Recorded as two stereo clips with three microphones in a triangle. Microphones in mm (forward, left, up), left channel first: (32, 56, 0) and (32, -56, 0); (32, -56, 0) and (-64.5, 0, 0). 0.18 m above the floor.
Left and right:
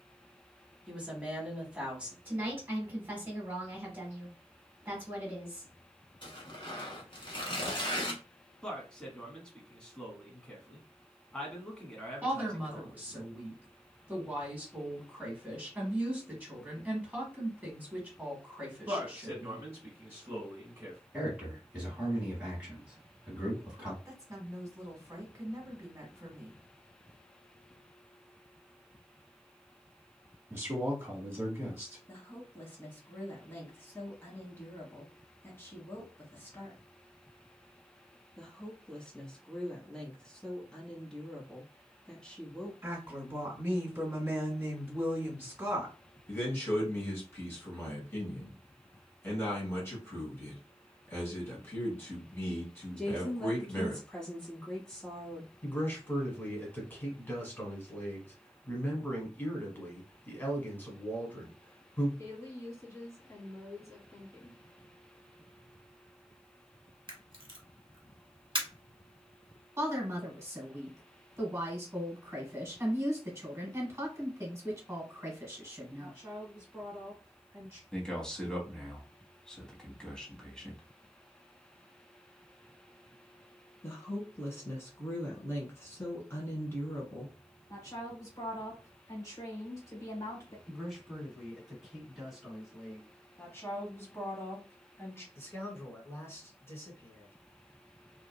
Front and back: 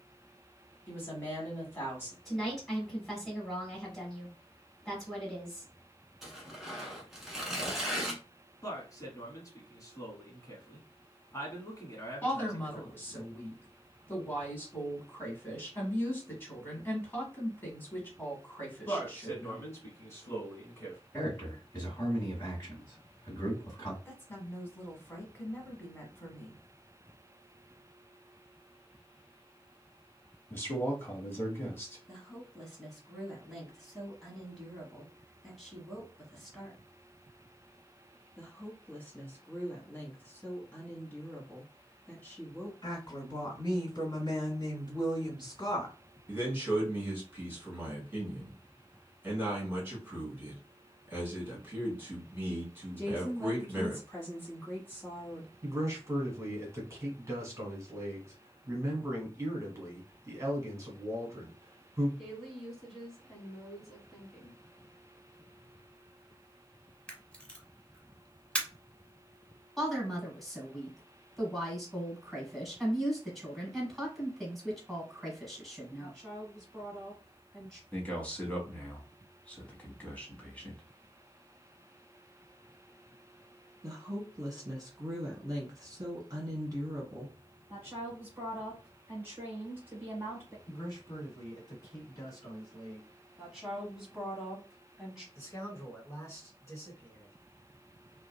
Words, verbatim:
He was a man in a thousand. Tonight I am confessing a wrong I have done you. That's what it is. Clark, said Norman, speaking slowly and carefully, I've been looking at our advertising. All their mother was so weak. The wise old crayfish amused the children and taught them things which all crayfish Clark, should. Said Norman, speaking slowly and carefully. Character is a harmony of actions, a group of com- That snub-nosed little fright could never be meant for me. Mister Walcott is our guest. The hopelessness grew at length so unendurable that she woke with a start. The hopelessness grew at length so unendurable that she woke. Ackler bought me from a man named William Scott. He then showed me his piece for my opinion, and I much approved it, as it appeared to me to Jason have great merit. Jason presence in great sorrow. He brushed furtively at the caked dust on his legs, remembering irritably the elegance of Waldron, whom daily usages and modes of thinking. While their mother was so weak, the wise old crayfish amused the children and taught them things which all crayfishes should know. The child was brought up and... I think I'll sit up now, said the concussion patient. The hopelessness grew at length so unendurable. That child was brought up and trained to be a mount... He brushed furtively at the caked dust on his leg. That child was brought up and... The scoundrel at last dissipated.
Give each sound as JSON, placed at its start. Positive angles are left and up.
{"t": 0.9, "sound": "a woman speaking", "azimuth_deg": -30, "distance_m": 1.4}
{"t": 2.2, "sound": "a woman speaking", "azimuth_deg": -110, "distance_m": 1.5}
{"t": 6.2, "sound": "tearing paper", "azimuth_deg": 65, "distance_m": 1.0}
{"t": 8.6, "sound": "a man speaking", "azimuth_deg": 10, "distance_m": 1.3}
{"t": 12.2, "sound": "a woman speaking", "azimuth_deg": -50, "distance_m": 1.4}
{"t": 18.9, "sound": "a man speaking", "azimuth_deg": -65, "distance_m": 1.2}
{"t": 21.1, "sound": "a man speaking", "azimuth_deg": -30, "distance_m": 1.6}
{"t": 24.1, "sound": "a woman speaking", "azimuth_deg": -80, "distance_m": 1.2}
{"t": 30.5, "sound": "a man speaking", "azimuth_deg": -65, "distance_m": 1.5}
{"t": 32.1, "sound": "a woman speaking", "azimuth_deg": 60, "distance_m": 1.3}
{"t": 38.4, "sound": "a woman speaking", "azimuth_deg": 20, "distance_m": 1.2}
{"t": 42.8, "sound": "a woman speaking", "azimuth_deg": -35, "distance_m": 2.0}
{"t": 46.3, "sound": "a man speaking", "azimuth_deg": 120, "distance_m": 1.6}
{"t": 53.0, "sound": "a woman speaking", "azimuth_deg": 20, "distance_m": 1.2}
{"t": 55.6, "sound": "a man speaking", "azimuth_deg": 140, "distance_m": 1.1}
{"t": 62.2, "sound": "a woman speaking", "azimuth_deg": 60, "distance_m": 1.6}
{"t": 67.1, "sound": "a camera shutter", "azimuth_deg": -110, "distance_m": 1.0}
{"t": 69.8, "sound": "a woman speaking", "azimuth_deg": -120, "distance_m": 1.3}
{"t": 76.0, "sound": "a woman speaking", "azimuth_deg": -125, "distance_m": 1.2}
{"t": 77.9, "sound": "a man speaking", "azimuth_deg": 20, "distance_m": 1.0}
{"t": 83.8, "sound": "a woman speaking", "azimuth_deg": 135, "distance_m": 1.5}
{"t": 87.7, "sound": "a woman speaking", "azimuth_deg": 95, "distance_m": 1.3}
{"t": 90.7, "sound": "a man speaking", "azimuth_deg": -5, "distance_m": 1.9}
{"t": 93.4, "sound": "a woman speaking", "azimuth_deg": 70, "distance_m": 1.0}
{"t": 95.3, "sound": "a man speaking", "azimuth_deg": 30, "distance_m": 1.6}